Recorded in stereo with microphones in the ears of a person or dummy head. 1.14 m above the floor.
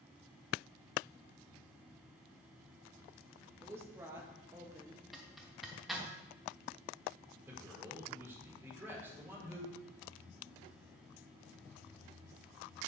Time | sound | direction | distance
3.6 | a woman speaking | 15° right (ahead or behind) | 1.0 m
5.1 | a zipper | centre (ahead or behind) | 0.8 m
7.5 | a man speaking | 15° right (ahead or behind) | 1.8 m